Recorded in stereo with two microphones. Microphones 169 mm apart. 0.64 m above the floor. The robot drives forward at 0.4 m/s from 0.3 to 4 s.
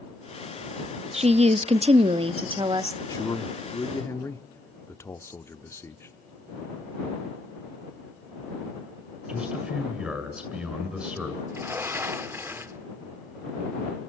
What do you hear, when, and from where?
1.1 s a woman speaking: 40° right (ahead or behind), 0.7 m; by 3.0 s 25° right (ahead or behind), 0.9 m
3.1 s a man speaking: 20° left (ahead or behind), 0.9 m; by 6.2 s 15° left (ahead or behind), 1.1 m
9.3 s a man speaking: 5° right (ahead or behind), 6 m
11.5 s a sliding door: 15° right (ahead or behind), 1.0 m